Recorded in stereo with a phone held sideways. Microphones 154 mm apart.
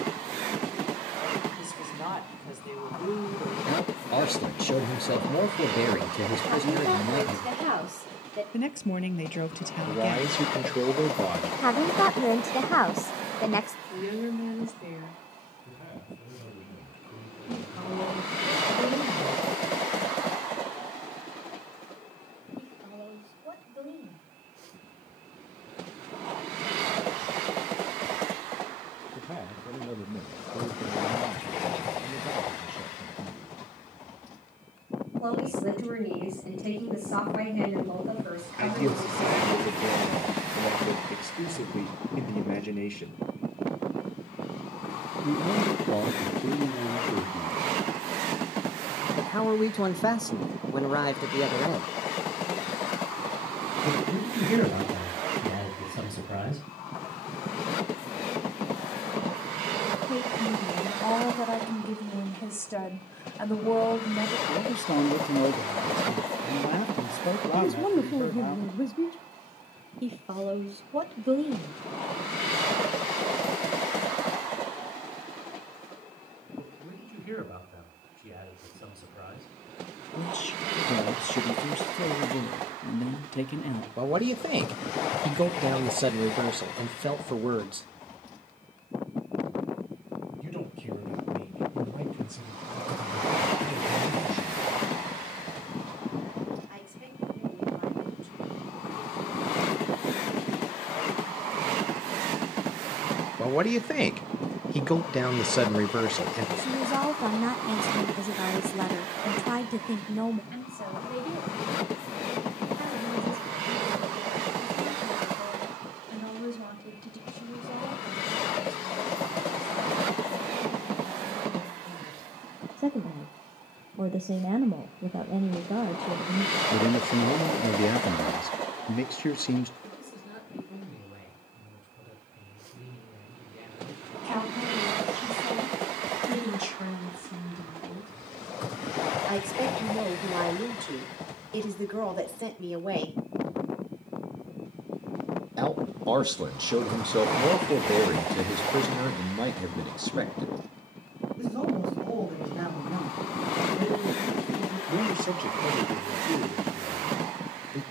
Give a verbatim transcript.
This was not because they were rude or... Now, Arslan showed himself more forbearing to his prisoner than Michael. The house. The next morning, they drove to town again. Rise who control their body. Having gotten into the house, the next... The younger man is there. Chloe slid to her knees and, taking the soft white hand in both of hers, ideal society was a drama connected exclusively in the imagination. But how are we to unfasten it when arrived at the other end? Did you hear about that? Yeah, with some surprise. Take me all that I can give you in his stead, and the world never... Yellowstone looked him over and laughed and spoke loud. It is wonderful of him, Wisbech. He follows what gleam? Where did you hear about them? She added with some surprise. Which dogs should be first favorable and then taken out? Well, what do you think? He gulped down the sudden reversal and felt for words. You don't care about me and my principle. What do you think? He gulped down the sudden reversal and... She resolved on not answering Isabella's letter and tried to think no more. And so they did. And always wanted to do. She resolved. Second bag. Or the same animal, without any regard to it. Within the phenomenon of the Athenbars, mixture seems... I expect you know who I allude to. It is the girl that sent me away. Alp Arslan showed himself more forbearing to his prisoner than might have been expected. This is almost all that is now known. The only subject other than the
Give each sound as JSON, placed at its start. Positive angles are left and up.
{"t": 1.6, "sound": "a woman speaking", "side_deg": -30, "distance_m": 5.0}
{"t": 3.7, "sound": "a man speaking", "side_deg": 85, "distance_m": 1.5}
{"t": 6.5, "sound": "a woman speaking", "side_deg": -55, "distance_m": 2.5}
{"t": 8.5, "sound": "a woman speaking", "side_deg": 55, "distance_m": 0.8}
{"t": 9.8, "sound": "a man speaking", "side_deg": -5, "distance_m": 1.5}
{"t": 11.6, "sound": "a woman speaking", "side_deg": 20, "distance_m": 0.8}
{"t": 13.9, "sound": "a woman speaking", "side_deg": -75, "distance_m": 3.5}
{"t": 15.7, "sound": "a man speaking", "side_deg": -35, "distance_m": 7.5}
{"t": 17.5, "sound": "a woman speaking", "side_deg": -60, "distance_m": 9.5}
{"t": 22.6, "sound": "a woman speaking", "side_deg": -45, "distance_m": 4.5}
{"t": 29.1, "sound": "a man speaking", "side_deg": -5, "distance_m": 0.9}
{"t": 35.2, "sound": "a woman speaking", "side_deg": -75, "distance_m": 6.5}
{"t": 38.6, "sound": "a man speaking", "side_deg": 70, "distance_m": 2.5}
{"t": 45.2, "sound": "a man speaking", "side_deg": 25, "distance_m": 2.0}
{"t": 49.2, "sound": "a man speaking", "side_deg": 25, "distance_m": 0.8}
{"t": 53.8, "sound": "a man speaking", "side_deg": -65, "distance_m": 7.0}
{"t": 60.1, "sound": "a woman speaking", "side_deg": 15, "distance_m": 2.5}
{"t": 64.5, "sound": "a man speaking", "side_deg": 55, "distance_m": 1.2}
{"t": 67.6, "sound": "a man speaking", "side_deg": 25, "distance_m": 1.1}
{"t": 70.0, "sound": "a woman speaking", "side_deg": -40, "distance_m": 1.2}
{"t": 76.6, "sound": "a man speaking", "side_deg": -80, "distance_m": 6.0}
{"t": 80.2, "sound": "a man speaking", "side_deg": 50, "distance_m": 1.3}
{"t": 84.0, "sound": "a man speaking", "side_deg": -35, "distance_m": 1.2}
{"t": 90.4, "sound": "a man speaking", "side_deg": -55, "distance_m": 6.0}
{"t": 96.7, "sound": "a woman speaking", "side_deg": -60, "distance_m": 7.5}
{"t": 103.4, "sound": "a man speaking", "side_deg": 5, "distance_m": 0.8}
{"t": 106.6, "sound": "a woman speaking", "side_deg": -15, "distance_m": 1.0}
{"t": 110.5, "sound": "a woman speaking", "side_deg": -75, "distance_m": 4.5}
{"t": 117.3, "sound": "a woman speaking", "side_deg": -65, "distance_m": 4.0}
{"t": 122.8, "sound": "a woman speaking", "side_deg": -40, "distance_m": 1.0}
{"t": 126.7, "sound": "a man speaking", "side_deg": 75, "distance_m": 1.0}
{"t": 129.8, "sound": "a man speaking", "side_deg": -60, "distance_m": 8.5}
{"t": 134.2, "sound": "a woman speaking", "side_deg": -45, "distance_m": 7.5}
{"t": 139.3, "sound": "a woman speaking", "side_deg": -25, "distance_m": 3.5}
{"t": 145.6, "sound": "a man speaking", "side_deg": -25, "distance_m": 1.7}
{"t": 151.4, "sound": "a man speaking", "side_deg": -35, "distance_m": 9.5}
{"t": 154.9, "sound": "a man speaking", "side_deg": -60, "distance_m": 1.5}